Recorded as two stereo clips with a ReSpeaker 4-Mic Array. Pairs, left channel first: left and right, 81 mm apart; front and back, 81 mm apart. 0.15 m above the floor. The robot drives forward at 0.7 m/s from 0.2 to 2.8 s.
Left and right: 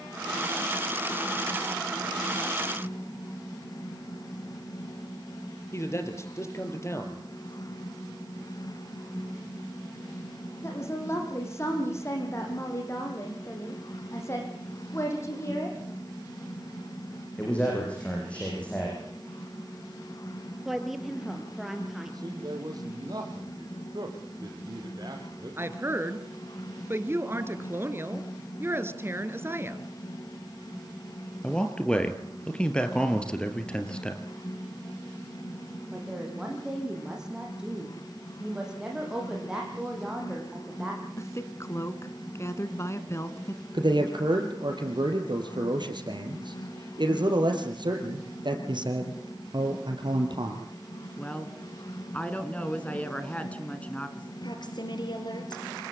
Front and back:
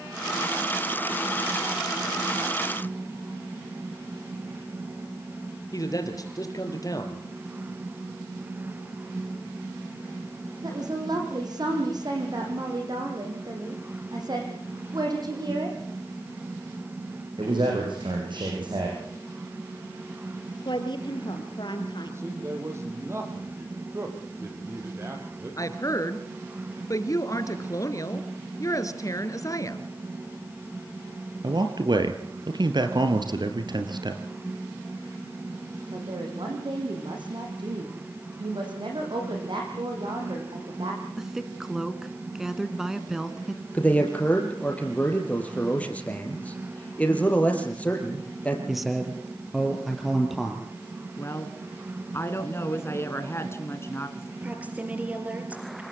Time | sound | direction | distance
5.7 | a man speaking | 35° left | 4 m
10.6 | a woman speaking | 145° left | 7 m
17.4 | a man speaking | 165° left | 6.5 m
20.6 | a woman speaking | 5° right | 3.5 m
22.1 | a man speaking | 125° right | 5.5 m
25.6 | a woman speaking | 35° right | 2 m
31.4 | a man speaking | 165° left | 2.5 m
35.9 | a woman speaking | 170° right | 8.5 m
41.2 | a woman speaking | 100° left | 1.7 m
43.7 | a man speaking | 75° right | 4.5 m
48.7 | a man speaking | 95° right | 4 m
51.2 | a woman speaking | 25° left | 1.7 m
54.4 | a woman speaking | 110° left | 3 m